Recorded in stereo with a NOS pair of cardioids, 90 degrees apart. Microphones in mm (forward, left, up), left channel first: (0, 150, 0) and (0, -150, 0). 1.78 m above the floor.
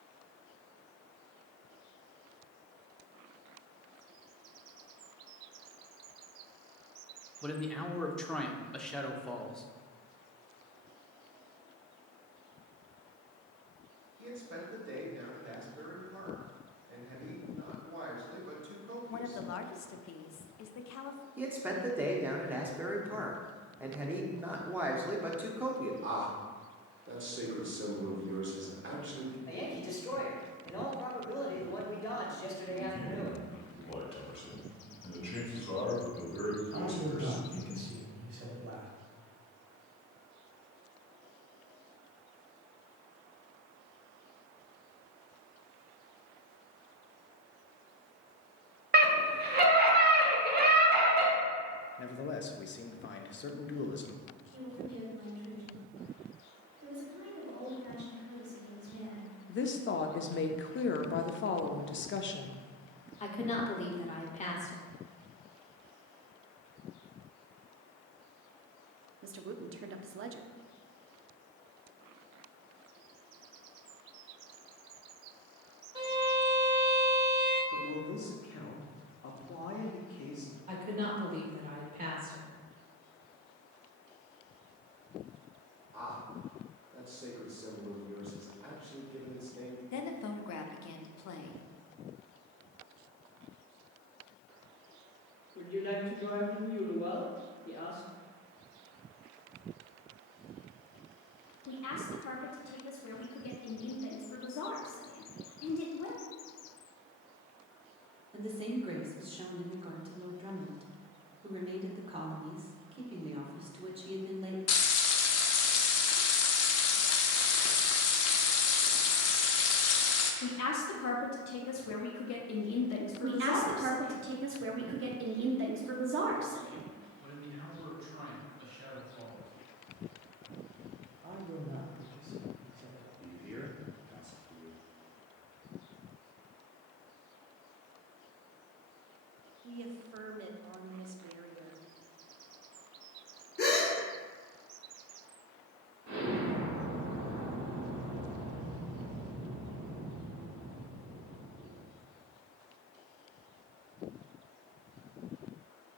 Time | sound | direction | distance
7.4 | a man speaking | straight ahead | 0.6 m
14.2 | a man speaking | 40° right | 1.5 m
19.1 | a woman speaking | 65° left | 0.6 m
21.4 | a man speaking | 5° right | 0.8 m
26.0 | a man speaking | 40° right | 1.4 m
29.5 | a woman speaking | 10° left | 1.4 m
32.7 | a man speaking | 20° left | 1.9 m
36.7 | a man speaking | 50° right | 1.9 m
48.9 | a scream | 30° right | 1.2 m
52.0 | a man speaking | 40° left | 0.6 m
54.5 | a woman speaking | 50° right | 1.9 m
59.5 | a woman speaking | 40° left | 0.6 m
63.2 | a woman speaking | 25° left | 1.0 m
69.2 | a woman speaking | 45° right | 0.5 m
76.0 | a violin | 15° right | 1.5 m
77.7 | a man speaking | 55° left | 0.7 m
80.7 | a woman speaking | 30° right | 1.3 m
85.9 | a man speaking | 20° right | 1.3 m
89.9 | a woman speaking | 60° left | 0.6 m
95.5 | a woman speaking | 30° left | 1.0 m
101.7 | a woman speaking | 60° left | 0.7 m
108.3 | a woman speaking | 20° right | 1.0 m
114.7 | frying | 55° left | 0.7 m
120.4 | a woman speaking | 65° left | 0.7 m
123.2 | a woman speaking | 45° right | 0.6 m
127.2 | a man speaking | 50° right | 1.9 m
131.2 | a man speaking | 30° right | 0.6 m
133.2 | a man speaking | 5° right | 0.6 m
139.6 | a woman speaking | 60° right | 0.6 m
143.6 | a gasp | 35° left | 0.8 m
146.1 | an explosion | 60° right | 1.3 m